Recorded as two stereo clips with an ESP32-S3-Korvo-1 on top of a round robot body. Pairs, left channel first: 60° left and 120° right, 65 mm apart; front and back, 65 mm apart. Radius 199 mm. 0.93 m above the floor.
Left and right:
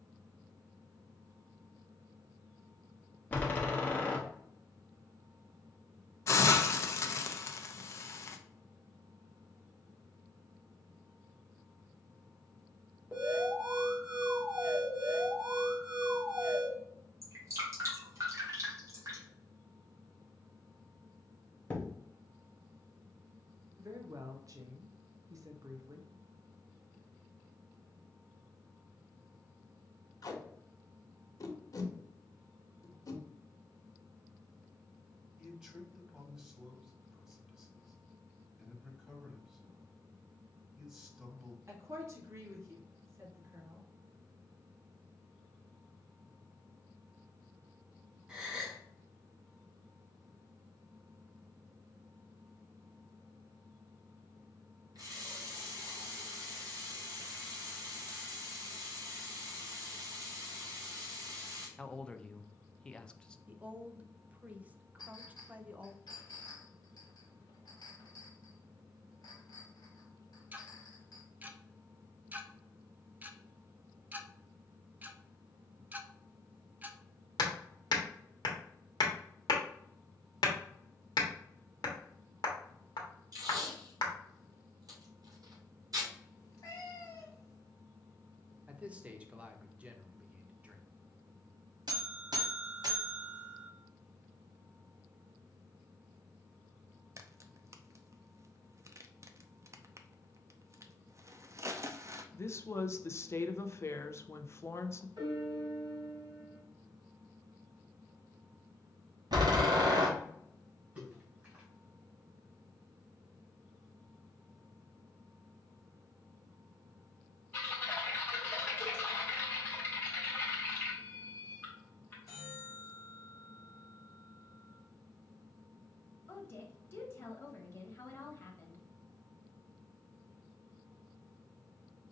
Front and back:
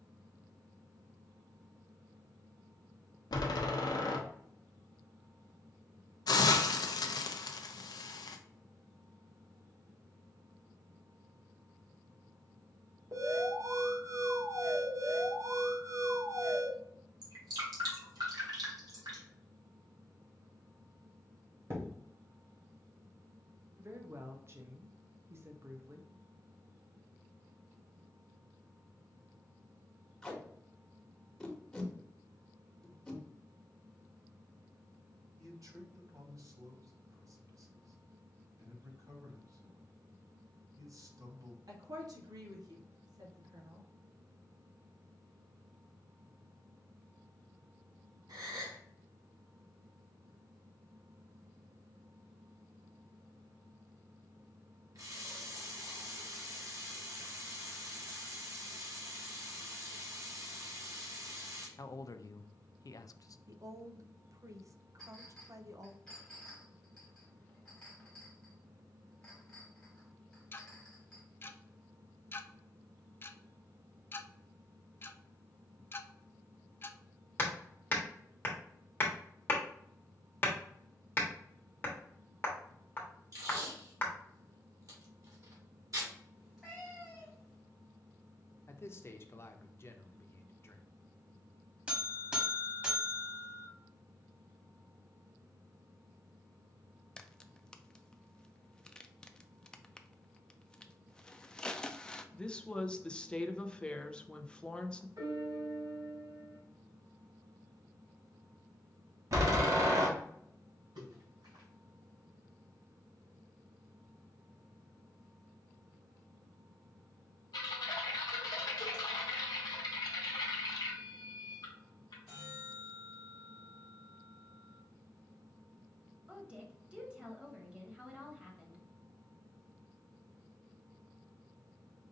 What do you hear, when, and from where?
3.3 s a door slam: 5° right, 0.7 m
6.3 s a hiss: 15° left, 0.5 m
13.1 s an alarm: 175° left, 1.9 m
17.2 s dripping: 165° right, 1.1 m
21.7 s a thud: 130° left, 1.1 m
23.8 s a woman speaking: 140° right, 0.8 m
30.2 s tape being pulled: 80° left, 1.4 m
35.4 s a man speaking: 160° left, 1.8 m
41.7 s a woman speaking: 165° right, 1.9 m
48.3 s a gasp: 165° left, 0.6 m
55.0 s a running tap: 145° right, 1.4 m
61.8 s a man speaking: 15° right, 0.5 m
63.5 s a woman speaking: straight behind, 0.8 m
65.0 s a clink: 80° left, 1.3 m
70.5 s ticking: 55° right, 0.6 m
77.4 s hammering: 65° left, 1.1 m
83.3 s tape being pulled: 145° right, 2 m
86.4 s a cat meowing: 95° left, 0.8 m
88.7 s a man speaking: 50° right, 0.8 m
91.9 s a buzzer: 105° right, 1.2 m
97.2 s a crack: 75° right, 0.5 m
102.3 s a woman speaking: 70° left, 0.8 m
105.2 s a piano: 150° right, 2 m
109.3 s a door slam: 135° right, 1.1 m
111.0 s a splash: 175° left, 2 m
117.5 s typing on a keyboard: straight ahead, 0.9 m
122.3 s a bell: 100° left, 1.1 m
126.3 s a woman speaking: 110° left, 1.4 m